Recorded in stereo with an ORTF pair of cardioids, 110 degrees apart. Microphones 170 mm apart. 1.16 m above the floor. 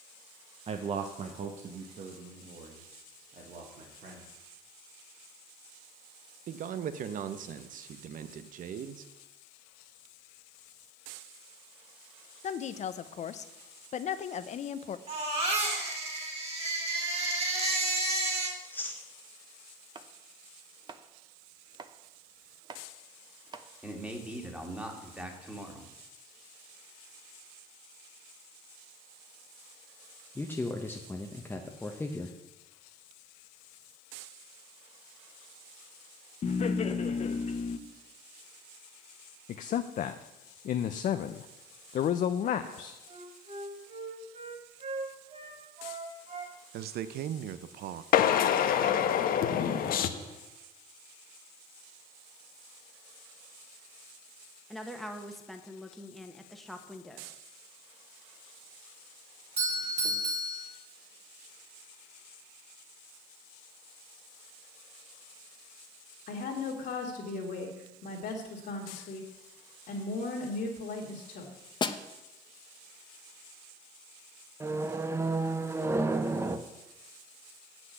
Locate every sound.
0.7 s a man speaking: 35° right, 0.7 m; by 4.3 s 50° right, 2.5 m
6.5 s a man speaking: 55° right, 0.8 m
12.4 s a woman speaking: 45° left, 0.7 m
15.1 s a baby crying: 35° right, 3 m
18.6 s chewing: 10° left, 1.7 m
19.9 s chopping: 25° right, 0.7 m
23.8 s a man speaking: 5° right, 2 m
30.4 s a man speaking: 10° left, 0.9 m
36.4 s laughter: 40° left, 0.8 m
39.5 s a man speaking: 50° left, 0.6 m
43.1 s a flute: 40° right, 4 m
46.7 s a man speaking: 70° right, 0.6 m
48.1 s a drill: 60° left, 0.8 m
54.7 s a woman speaking: straight ahead, 1.3 m
59.6 s a doorbell: 40° right, 3 m
66.3 s a woman speaking: 60° left, 2 m
71.8 s a snare drum: 30° left, 0.7 m
74.6 s a squeak: 15° right, 0.7 m